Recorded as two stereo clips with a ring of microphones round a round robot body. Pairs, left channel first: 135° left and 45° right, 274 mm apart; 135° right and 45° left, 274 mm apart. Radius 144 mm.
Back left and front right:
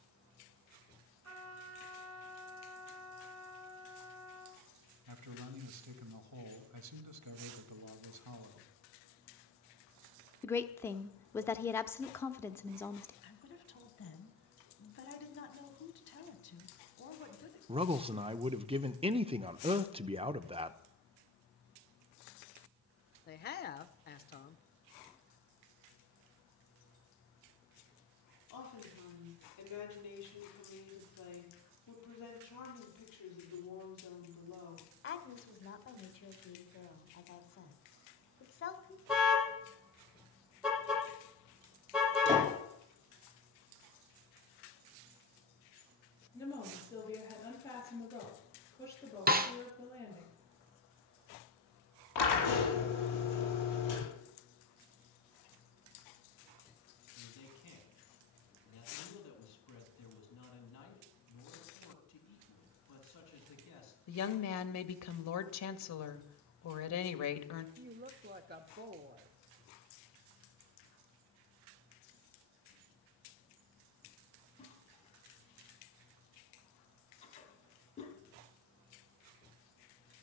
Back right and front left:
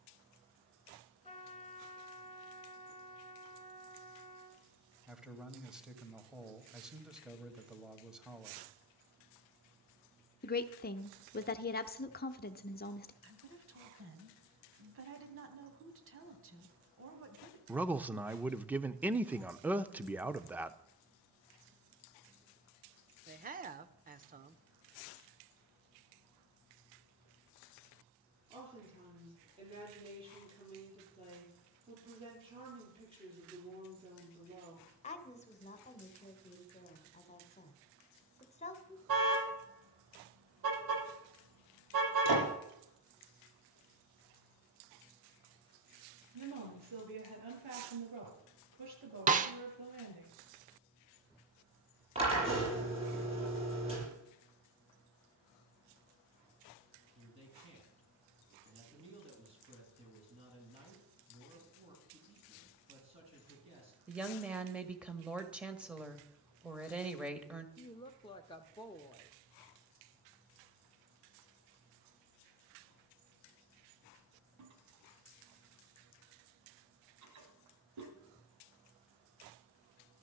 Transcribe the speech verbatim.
After running a stick in the hole, I soon discovered that the log was hollow. The great thing was that he had absolute confidence in his honesty. I would have told them, but I did not know who to tell it to, or what good it was. Ruggles and I would have given anything on earth to be out of that. They have? Asked Tom. Oftentimes, imagination coming into play will present charming pictures of the warm zone below. Agnes was not by nature a pretty girl, as I said, but self-confident. In a moment, Sylvia had unfastened the rope, pushed the boat clear of the landing. They camped, and at the meal that was spread, there was not a knife nor a fork to eat with, but such as the guest. The young man may become Lord Chancellor, or at any rate earn. You look like a boy.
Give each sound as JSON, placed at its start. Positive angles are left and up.
{"t": 1.2, "sound": "a trumpet", "azimuth_deg": -65, "distance_m": 3.0}
{"t": 5.1, "sound": "a man speaking", "azimuth_deg": -45, "distance_m": 1.9}
{"t": 10.4, "sound": "a woman speaking", "azimuth_deg": -150, "distance_m": 1.1}
{"t": 13.2, "sound": "a woman speaking", "azimuth_deg": 85, "distance_m": 3.0}
{"t": 17.7, "sound": "a man speaking", "azimuth_deg": -30, "distance_m": 0.7}
{"t": 23.3, "sound": "a man speaking", "azimuth_deg": 95, "distance_m": 1.0}
{"t": 28.5, "sound": "a woman speaking", "azimuth_deg": 115, "distance_m": 10.0}
{"t": 35.0, "sound": "a woman speaking", "azimuth_deg": 165, "distance_m": 2.0}
{"t": 39.1, "sound": "a car horn", "azimuth_deg": 40, "distance_m": 7.0}
{"t": 42.2, "sound": "a door slam", "azimuth_deg": 30, "distance_m": 7.0}
{"t": 46.3, "sound": "a woman speaking", "azimuth_deg": 55, "distance_m": 8.0}
{"t": 49.3, "sound": "a snare drum", "azimuth_deg": -5, "distance_m": 1.1}
{"t": 52.1, "sound": "a drill", "azimuth_deg": 115, "distance_m": 8.5}
{"t": 57.1, "sound": "a man speaking", "azimuth_deg": 115, "distance_m": 4.0}
{"t": 64.1, "sound": "a woman speaking", "azimuth_deg": 130, "distance_m": 1.8}
{"t": 67.8, "sound": "a woman speaking", "azimuth_deg": -70, "distance_m": 1.1}
{"t": 74.6, "sound": "a toilet flushing", "azimuth_deg": 70, "distance_m": 3.0}